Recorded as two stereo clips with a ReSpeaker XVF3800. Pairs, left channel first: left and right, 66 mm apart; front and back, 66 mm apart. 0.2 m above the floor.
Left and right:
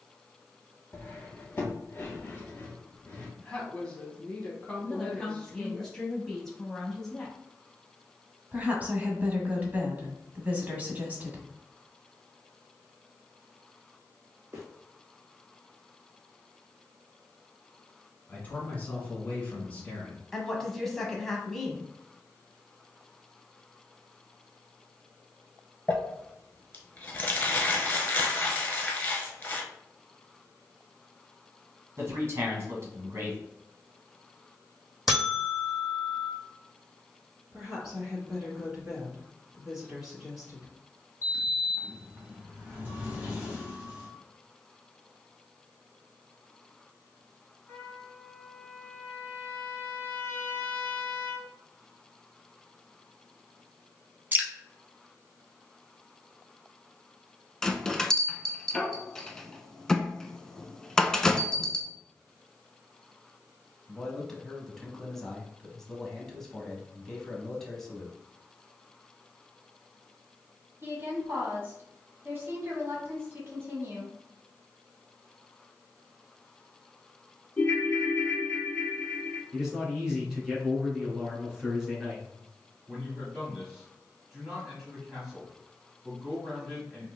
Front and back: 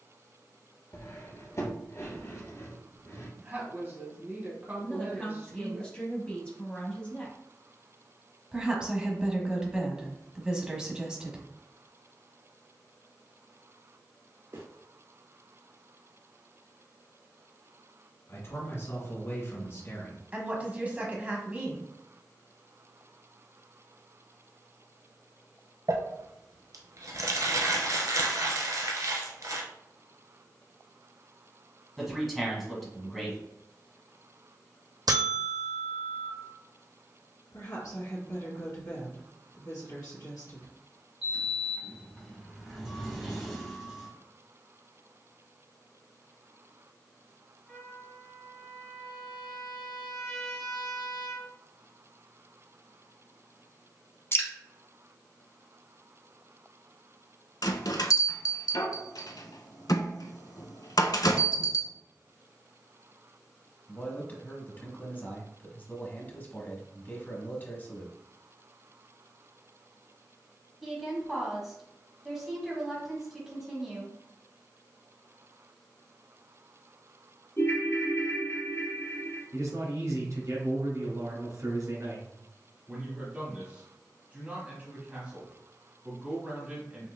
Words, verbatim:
That was a neat compliment. Another confiscated the string of beads from around his neck. Perhaps I had better go to bed, the visitor suggested. I tore myself away from the staring. And what does your second half mean? The three Terrans looked at them gravely. Perhaps I had better go to bed, the visitor suggested. The boy looked at her with a twinkle in his eye, put his little hand to his forehead, and gave her a military salute. He again paused. There seemed a reluctance to continue. It is not easy to get over the alarm of Thursday night. When you have done this, do not enter the castle, but go round it and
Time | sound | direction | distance
0.9 | cutlery clinking | 30° left | 1.6 m
3.4 | a woman speaking | 155° left | 1.4 m
4.8 | a woman speaking | 15° left | 1.0 m
8.5 | a woman speaking | 115° right | 1.1 m
14.5 | footsteps | 150° right | 1.4 m
18.3 | a man speaking | 35° left | 1.5 m
20.3 | a woman speaking | 170° left | 1.1 m
25.9 | crumpling | 155° left | 1.1 m
32.0 | a man speaking | 90° right | 1.5 m
35.1 | a buzzer | 175° right | 2 m
37.5 | a woman speaking | 15° right | 1.8 m
41.2 | a sliding door | 100° right | 1.4 m
47.7 | a trumpet | 55° left | 1.7 m
54.3 | dripping | 35° right | 0.7 m
57.6 | a bell | 10° left | 0.5 m
63.9 | a man speaking | 15° left | 1.1 m
70.8 | a woman speaking | 95° right | 1.6 m
77.6 | a ringtone | 25° left | 1.1 m
79.5 | a man speaking | 170° right | 1.9 m
82.9 | a man speaking | 155° right | 1.6 m